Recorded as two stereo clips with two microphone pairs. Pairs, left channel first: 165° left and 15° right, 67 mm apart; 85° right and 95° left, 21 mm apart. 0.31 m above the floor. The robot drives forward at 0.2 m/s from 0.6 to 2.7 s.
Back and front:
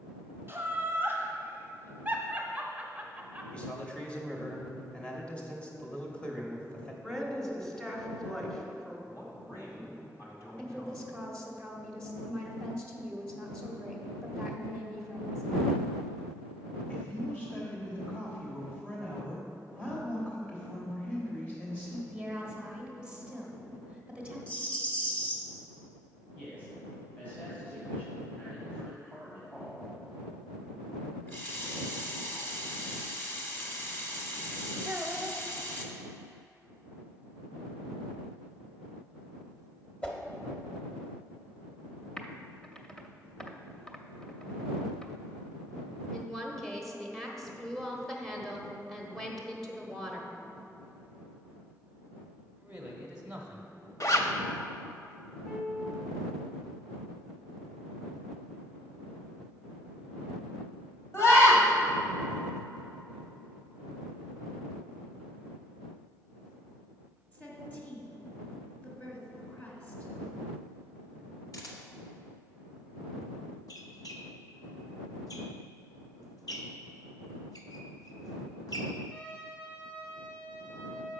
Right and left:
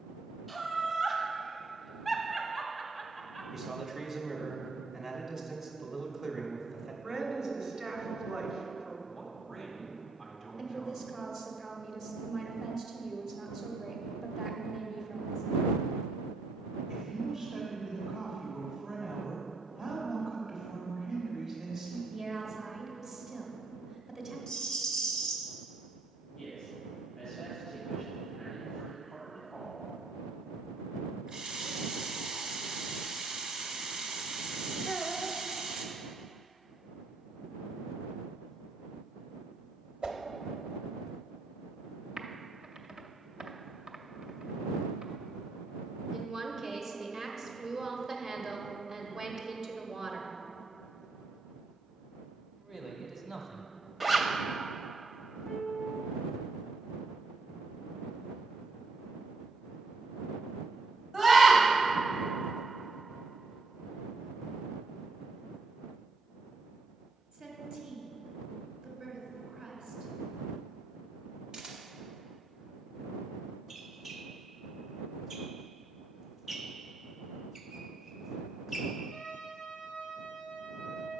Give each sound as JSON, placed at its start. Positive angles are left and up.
{"t": 0.5, "sound": "laughter", "azimuth_deg": -5, "distance_m": 1.3}
{"t": 3.5, "sound": "a man speaking", "azimuth_deg": 120, "distance_m": 0.9}
{"t": 7.0, "sound": "a woman speaking", "azimuth_deg": 90, "distance_m": 1.4}
{"t": 9.0, "sound": "a man speaking", "azimuth_deg": -165, "distance_m": 2.0}
{"t": 10.6, "sound": "a woman speaking", "azimuth_deg": 125, "distance_m": 1.3}
{"t": 16.9, "sound": "a man speaking", "azimuth_deg": 145, "distance_m": 1.1}
{"t": 22.1, "sound": "a woman speaking", "azimuth_deg": 50, "distance_m": 1.1}
{"t": 24.5, "sound": "a rattle", "azimuth_deg": -130, "distance_m": 1.0}
{"t": 26.4, "sound": "a man speaking", "azimuth_deg": -140, "distance_m": 1.9}
{"t": 31.3, "sound": "a running tap", "azimuth_deg": 120, "distance_m": 1.0}
{"t": 34.9, "sound": "a child speaking", "azimuth_deg": -65, "distance_m": 0.6}
{"t": 40.0, "sound": "a whoosh", "azimuth_deg": 100, "distance_m": 0.9}
{"t": 42.2, "sound": "typing on a keyboard", "azimuth_deg": 95, "distance_m": 0.5}
{"t": 46.1, "sound": "a woman speaking", "azimuth_deg": 85, "distance_m": 1.1}
{"t": 52.6, "sound": "a man speaking", "azimuth_deg": 50, "distance_m": 1.0}
{"t": 54.0, "sound": "a zipper", "azimuth_deg": 170, "distance_m": 0.6}
{"t": 55.5, "sound": "a piano", "azimuth_deg": -130, "distance_m": 1.8}
{"t": 61.1, "sound": "a scream", "azimuth_deg": 160, "distance_m": 1.7}
{"t": 67.3, "sound": "a woman speaking", "azimuth_deg": 115, "distance_m": 1.9}
{"t": 71.5, "sound": "a camera shutter", "azimuth_deg": 140, "distance_m": 1.3}
{"t": 73.7, "sound": "a squeak", "azimuth_deg": 160, "distance_m": 0.7}
{"t": 79.1, "sound": "a trumpet", "azimuth_deg": -125, "distance_m": 2.5}